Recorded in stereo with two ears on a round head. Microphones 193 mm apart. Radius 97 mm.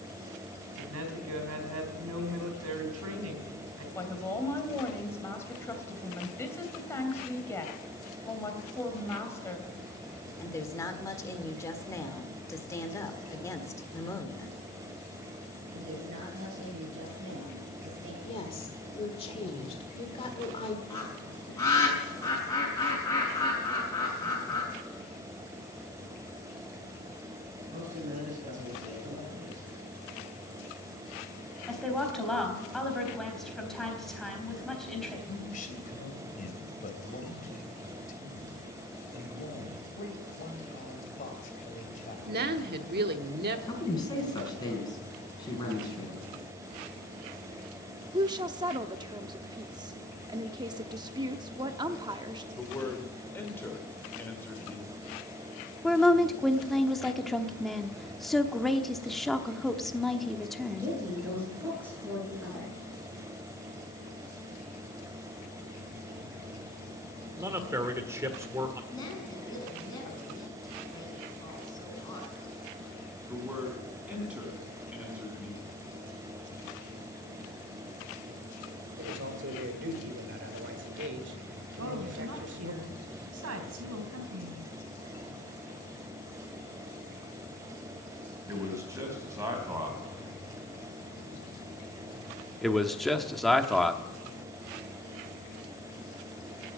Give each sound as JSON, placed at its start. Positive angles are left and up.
{"t": 0.8, "sound": "a woman speaking", "side_deg": -80, "distance_m": 3.5}
{"t": 4.0, "sound": "a woman speaking", "side_deg": 10, "distance_m": 2.5}
{"t": 10.4, "sound": "a woman speaking", "side_deg": 15, "distance_m": 1.7}
{"t": 15.7, "sound": "a woman speaking", "side_deg": -35, "distance_m": 8.0}
{"t": 18.2, "sound": "a woman speaking", "side_deg": 25, "distance_m": 1.7}
{"t": 20.9, "sound": "a bird", "side_deg": 15, "distance_m": 5.5}
{"t": 27.7, "sound": "a man speaking", "side_deg": -40, "distance_m": 7.5}
{"t": 31.7, "sound": "a woman speaking", "side_deg": 0, "distance_m": 4.0}
{"t": 35.3, "sound": "a man speaking", "side_deg": 40, "distance_m": 3.5}
{"t": 42.3, "sound": "a woman speaking", "side_deg": -45, "distance_m": 1.1}
{"t": 43.7, "sound": "a man speaking", "side_deg": 20, "distance_m": 5.0}
{"t": 48.1, "sound": "a woman speaking", "side_deg": -20, "distance_m": 0.6}
{"t": 52.5, "sound": "a man speaking", "side_deg": 10, "distance_m": 2.0}
{"t": 55.8, "sound": "a woman speaking", "side_deg": 0, "distance_m": 0.9}
{"t": 60.8, "sound": "a woman speaking", "side_deg": -10, "distance_m": 9.0}
{"t": 67.4, "sound": "a man speaking", "side_deg": -15, "distance_m": 1.6}
{"t": 68.9, "sound": "a woman speaking", "side_deg": 20, "distance_m": 5.5}
{"t": 73.3, "sound": "a man speaking", "side_deg": -5, "distance_m": 4.5}
{"t": 79.0, "sound": "a man speaking", "side_deg": -55, "distance_m": 2.0}
{"t": 81.8, "sound": "a woman speaking", "side_deg": -75, "distance_m": 3.0}
{"t": 88.5, "sound": "a man speaking", "side_deg": -15, "distance_m": 3.5}
{"t": 92.6, "sound": "a man speaking", "side_deg": 0, "distance_m": 0.9}